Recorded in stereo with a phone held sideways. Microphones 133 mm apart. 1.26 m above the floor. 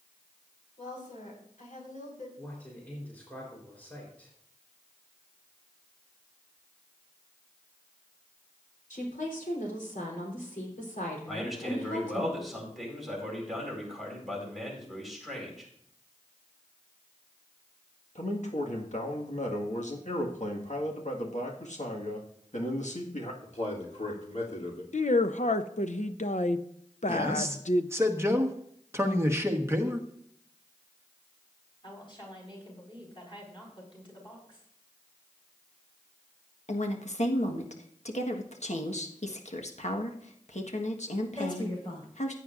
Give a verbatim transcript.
Well, sir, I have a little bit. What an indescribable sight. She placed her little son on the seat beside I her and understand very held well him. that some things I've already done are regarded by the men as very strange. Coming toward him down the meadow was an aeroplane piloted by the Black Usanga, and in the seat behind. Apply the correct method of it. Dear heart, but he died bad, Yes, did... said Joe, turning a shade paler. How else shall I make him believe that I have not looked into the box? And when at the same moment, together with the change, he secures power, patronage, and Thanks for pay, your phone. how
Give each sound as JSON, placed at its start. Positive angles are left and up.
{"t": 0.8, "sound": "a woman speaking", "side_deg": 75, "distance_m": 4.5}
{"t": 2.4, "sound": "a man speaking", "side_deg": 10, "distance_m": 4.0}
{"t": 8.9, "sound": "a woman speaking", "side_deg": 85, "distance_m": 3.5}
{"t": 11.3, "sound": "a man speaking", "side_deg": 0, "distance_m": 4.5}
{"t": 18.1, "sound": "a man speaking", "side_deg": 65, "distance_m": 1.8}
{"t": 23.4, "sound": "a man speaking", "side_deg": 55, "distance_m": 3.0}
{"t": 24.9, "sound": "a woman speaking", "side_deg": 65, "distance_m": 0.8}
{"t": 27.1, "sound": "a man speaking", "side_deg": -20, "distance_m": 1.4}
{"t": 31.8, "sound": "a woman speaking", "side_deg": 35, "distance_m": 5.0}
{"t": 36.7, "sound": "a woman speaking", "side_deg": 60, "distance_m": 1.4}
{"t": 41.3, "sound": "a woman speaking", "side_deg": 35, "distance_m": 6.0}